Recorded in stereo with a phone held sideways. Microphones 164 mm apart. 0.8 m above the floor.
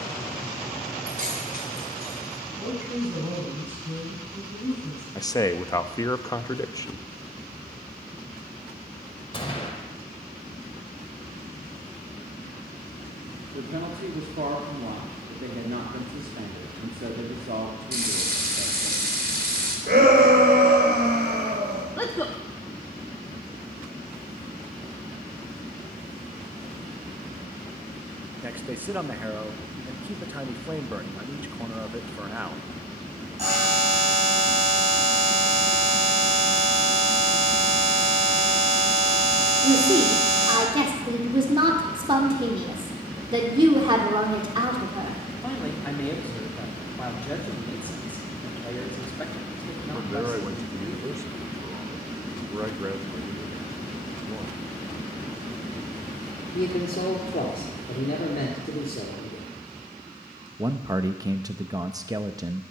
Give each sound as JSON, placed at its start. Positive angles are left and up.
{"t": 1.1, "sound": "keys jangling", "side_deg": -60, "distance_m": 2.5}
{"t": 2.5, "sound": "a woman speaking", "side_deg": -15, "distance_m": 7.5}
{"t": 5.2, "sound": "a man speaking", "side_deg": 20, "distance_m": 0.6}
{"t": 9.3, "sound": "a gunshot", "side_deg": 35, "distance_m": 2.5}
{"t": 13.5, "sound": "a woman speaking", "side_deg": -65, "distance_m": 1.3}
{"t": 17.9, "sound": "frying", "side_deg": -75, "distance_m": 3.0}
{"t": 19.9, "sound": "a shout", "side_deg": -75, "distance_m": 4.0}
{"t": 22.0, "sound": "a woman speaking", "side_deg": 15, "distance_m": 0.9}
{"t": 28.4, "sound": "a man speaking", "side_deg": -10, "distance_m": 0.8}
{"t": 33.4, "sound": "a buzzer", "side_deg": -40, "distance_m": 6.5}
{"t": 39.6, "sound": "a woman speaking", "side_deg": -30, "distance_m": 1.7}
{"t": 45.4, "sound": "a man speaking", "side_deg": 10, "distance_m": 2.5}
{"t": 49.9, "sound": "a man speaking", "side_deg": -20, "distance_m": 0.8}
{"t": 56.5, "sound": "a man speaking", "side_deg": 65, "distance_m": 1.7}
{"t": 60.6, "sound": "a man speaking", "side_deg": -20, "distance_m": 0.5}